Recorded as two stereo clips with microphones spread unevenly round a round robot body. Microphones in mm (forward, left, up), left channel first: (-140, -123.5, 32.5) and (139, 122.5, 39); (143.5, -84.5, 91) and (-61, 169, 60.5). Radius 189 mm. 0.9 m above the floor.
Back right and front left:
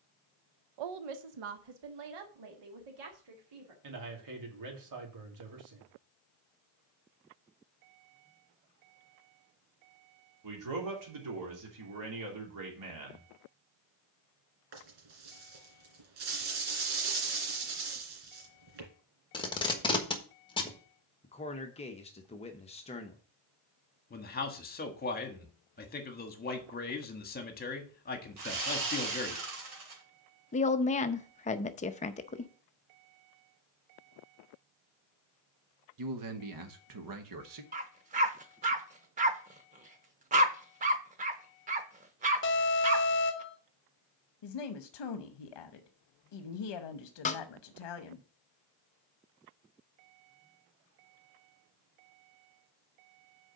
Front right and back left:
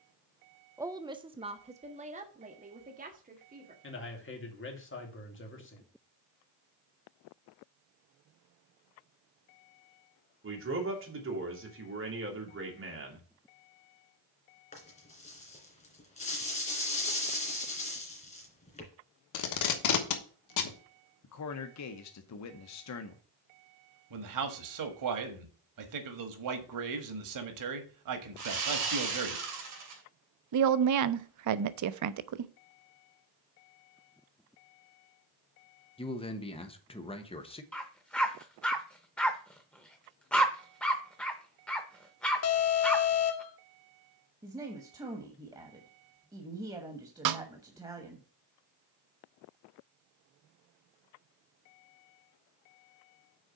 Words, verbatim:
Old Missus Mop has been laid up lately with a gastric fever. And I have hated red sideburns ever since. We drove up to the door as if he were any other great man. The coroner gazed at the witness sternly. When the house is so quiet and I think of those white graves in the cemetery, I confess, I feel very... The old man, cried Mitya frantically. You will then be asked to write your sick... His name is Tony, he added. Even he had understood that much Italian.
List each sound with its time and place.
0.8 s a woman speaking: 50° left, 0.7 m; by 3.7 s 65° left, 2 m
3.8 s a man speaking: 5° left, 2.5 m
10.4 s a man speaking: 80° left, 3 m
14.7 s a rattle: 15° left, 2.5 m
19.3 s tape being pulled: 65° right, 1.3 m
21.2 s a man speaking: 70° right, 0.8 m
24.1 s a man speaking: 155° left, 1.5 m
28.4 s sawing: 90° left, 3 m
30.5 s a woman speaking: 150° left, 0.6 m
36.0 s a man speaking: 25° left, 1.2 m
37.7 s a dog barking: 15° left, 0.6 m
42.4 s an alarm: 90° right, 0.9 m
44.4 s a woman speaking: 155° right, 0.8 m
47.2 s a snare drum: 150° left, 0.6 m